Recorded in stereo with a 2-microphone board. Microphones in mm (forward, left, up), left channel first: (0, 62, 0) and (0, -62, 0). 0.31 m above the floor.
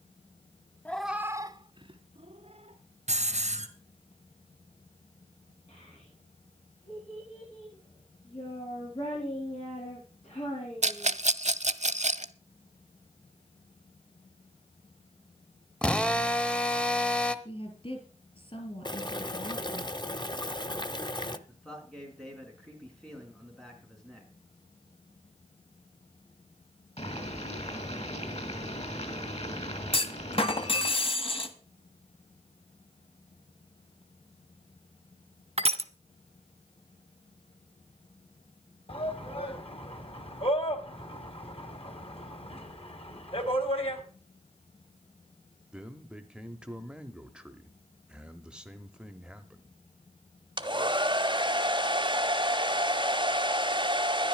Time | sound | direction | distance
0.8 | a cat meowing | 15° left (ahead or behind) | 0.6 m
3.1 | a hiss | 75° right (ahead or behind) | 1.7 m
5.7 | a child speaking | 60° left (ahead or behind) | 8.5 m
10.8 | a rattle | 75° right (ahead or behind) | 0.5 m
15.8 | a drill | 10° left (ahead or behind) | 0.7 m
17.4 | a woman speaking | 55° left (ahead or behind) | 3 m
18.9 | boiling | 40° left (ahead or behind) | 0.7 m
21.5 | a man speaking | 5° left (ahead or behind) | 4 m
27.0 | boiling | 65° left (ahead or behind) | 2.5 m
29.9 | a clunk | 50° left (ahead or behind) | 1.0 m
35.6 | crushing | 60° right (ahead or behind) | 0.9 m
38.9 | a shout | 55° left (ahead or behind) | 1.8 m
45.7 | a man speaking | 10° right (ahead or behind) | 0.9 m
50.6 | a hair dryer | 40° right (ahead or behind) | 1.0 m